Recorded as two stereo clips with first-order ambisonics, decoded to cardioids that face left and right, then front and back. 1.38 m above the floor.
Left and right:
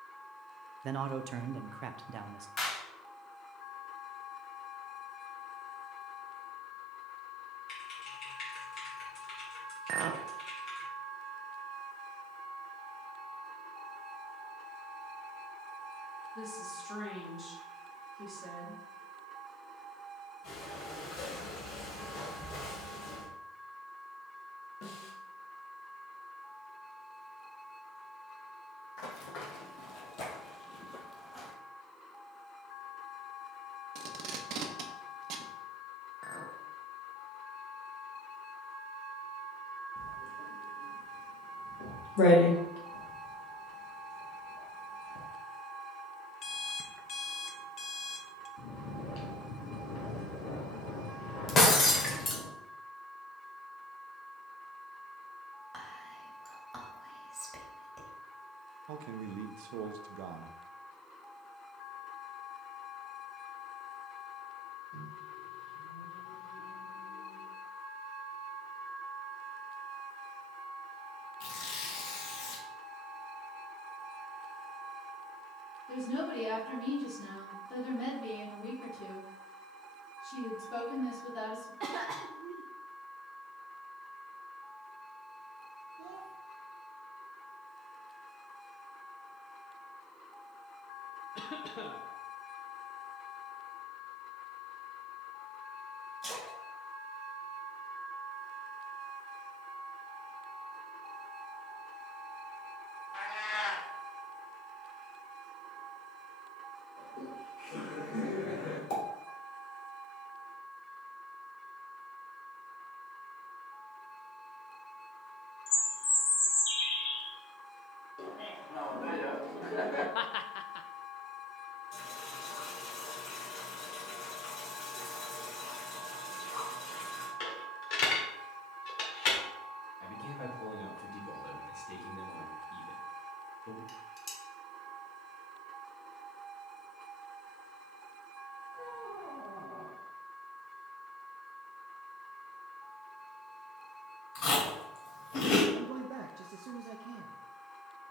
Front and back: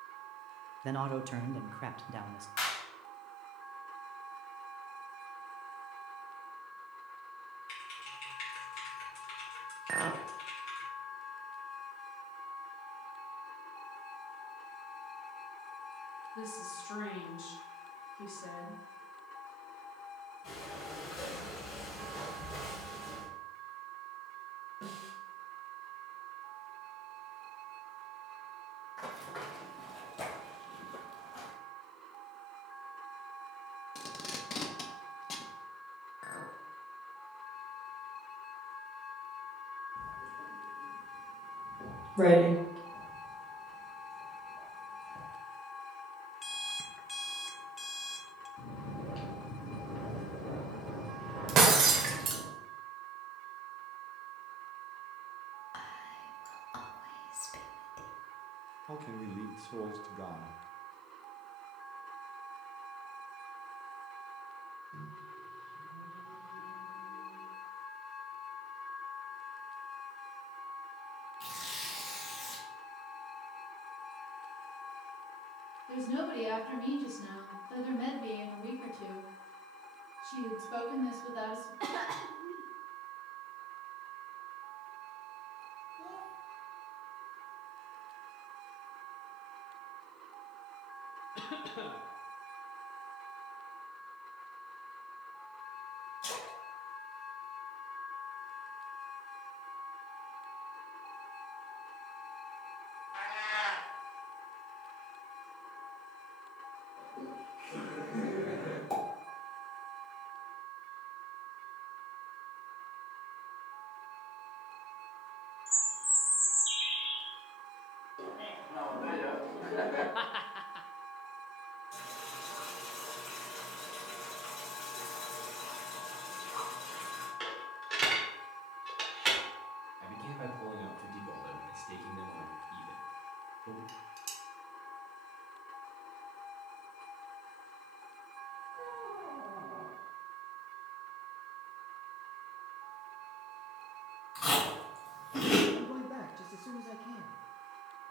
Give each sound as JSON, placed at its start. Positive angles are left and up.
{"t": 0.8, "sound": "a man speaking", "azimuth_deg": -135, "distance_m": 0.5}
{"t": 2.6, "sound": "a clap", "azimuth_deg": 30, "distance_m": 2.5}
{"t": 7.7, "sound": "typing on a keyboard", "azimuth_deg": 35, "distance_m": 4.0}
{"t": 9.9, "sound": "a clink", "azimuth_deg": -120, "distance_m": 0.5}
{"t": 16.4, "sound": "a woman speaking", "azimuth_deg": 5, "distance_m": 1.8}
{"t": 20.4, "sound": "breathing", "azimuth_deg": 55, "distance_m": 3.0}
{"t": 24.8, "sound": "a snare drum", "azimuth_deg": 115, "distance_m": 1.4}
{"t": 29.0, "sound": "running footsteps", "azimuth_deg": 85, "distance_m": 2.5}
{"t": 34.0, "sound": "tape being pulled", "azimuth_deg": -55, "distance_m": 0.8}
{"t": 36.2, "sound": "a clink", "azimuth_deg": 10, "distance_m": 0.8}
{"t": 40.0, "sound": "writing", "azimuth_deg": 85, "distance_m": 2.0}
{"t": 46.4, "sound": "an alarm clock", "azimuth_deg": 80, "distance_m": 0.7}
{"t": 48.6, "sound": "snoring", "azimuth_deg": 70, "distance_m": 3.5}
{"t": 51.5, "sound": "breaking glass", "azimuth_deg": 150, "distance_m": 1.5}
{"t": 55.7, "sound": "whispering", "azimuth_deg": -5, "distance_m": 2.5}
{"t": 58.9, "sound": "a man speaking", "azimuth_deg": -105, "distance_m": 0.7}
{"t": 64.9, "sound": "a microwave", "azimuth_deg": -175, "distance_m": 1.8}
{"t": 71.4, "sound": "tearing paper", "azimuth_deg": 70, "distance_m": 1.4}
{"t": 75.9, "sound": "a woman speaking", "azimuth_deg": 30, "distance_m": 3.5}
{"t": 81.8, "sound": "a cough", "azimuth_deg": -140, "distance_m": 0.7}
{"t": 86.0, "sound": "a child speaking", "azimuth_deg": -100, "distance_m": 1.1}
{"t": 91.3, "sound": "a cough", "azimuth_deg": 30, "distance_m": 0.8}
{"t": 96.2, "sound": "a splash", "azimuth_deg": -10, "distance_m": 2.0}
{"t": 103.1, "sound": "a cat meowing", "azimuth_deg": 30, "distance_m": 1.3}
{"t": 107.0, "sound": "laughter", "azimuth_deg": 55, "distance_m": 3.5}
{"t": 108.9, "sound": "a pop", "azimuth_deg": 75, "distance_m": 3.0}
{"t": 115.7, "sound": "a bird", "azimuth_deg": 70, "distance_m": 2.0}
{"t": 118.2, "sound": "laughter", "azimuth_deg": 40, "distance_m": 3.5}
{"t": 120.2, "sound": "laughter", "azimuth_deg": 70, "distance_m": 0.5}
{"t": 121.9, "sound": "boiling", "azimuth_deg": 40, "distance_m": 4.0}
{"t": 127.4, "sound": "a dropped coin", "azimuth_deg": 105, "distance_m": 1.7}
{"t": 130.0, "sound": "a man speaking", "azimuth_deg": 140, "distance_m": 1.8}
{"t": 133.9, "sound": "dishes clattering", "azimuth_deg": 165, "distance_m": 1.0}
{"t": 138.7, "sound": "a squeak", "azimuth_deg": 140, "distance_m": 1.5}
{"t": 144.3, "sound": "chewing", "azimuth_deg": 60, "distance_m": 2.0}
{"t": 145.7, "sound": "a man speaking", "azimuth_deg": -70, "distance_m": 0.7}